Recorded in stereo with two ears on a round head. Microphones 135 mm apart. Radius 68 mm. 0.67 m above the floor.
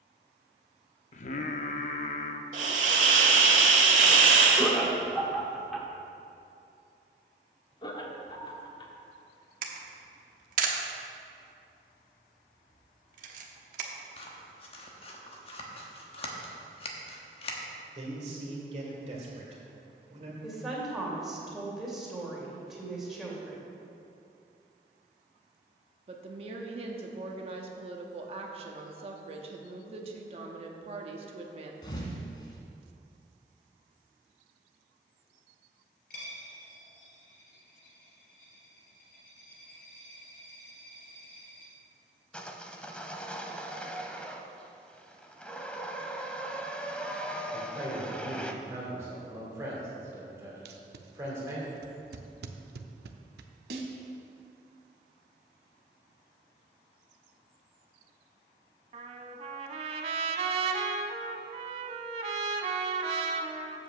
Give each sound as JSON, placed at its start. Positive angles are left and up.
{"t": 1.1, "sound": "singing", "side_deg": 55, "distance_m": 0.5}
{"t": 2.5, "sound": "a hiss", "side_deg": -60, "distance_m": 1.4}
{"t": 4.6, "sound": "laughter", "side_deg": 0, "distance_m": 1.5}
{"t": 7.8, "sound": "laughter", "side_deg": 30, "distance_m": 1.2}
{"t": 9.6, "sound": "a camera shutter", "side_deg": -60, "distance_m": 1.0}
{"t": 14.2, "sound": "scissors", "side_deg": 40, "distance_m": 1.0}
{"t": 17.9, "sound": "a man speaking", "side_deg": -45, "distance_m": 2.0}
{"t": 20.4, "sound": "a woman speaking", "side_deg": -5, "distance_m": 2.5}
{"t": 26.1, "sound": "a woman speaking", "side_deg": -40, "distance_m": 1.0}
{"t": 31.8, "sound": "a thud", "side_deg": 30, "distance_m": 1.2}
{"t": 36.1, "sound": "a dropped coin", "side_deg": 75, "distance_m": 2.5}
{"t": 42.3, "sound": "sawing", "side_deg": 5, "distance_m": 0.6}
{"t": 47.5, "sound": "a man speaking", "side_deg": -20, "distance_m": 2.5}
{"t": 50.6, "sound": "tape being pulled", "side_deg": -80, "distance_m": 0.6}
{"t": 53.7, "sound": "a snare drum", "side_deg": -75, "distance_m": 1.3}
{"t": 58.9, "sound": "a trumpet", "side_deg": -45, "distance_m": 0.7}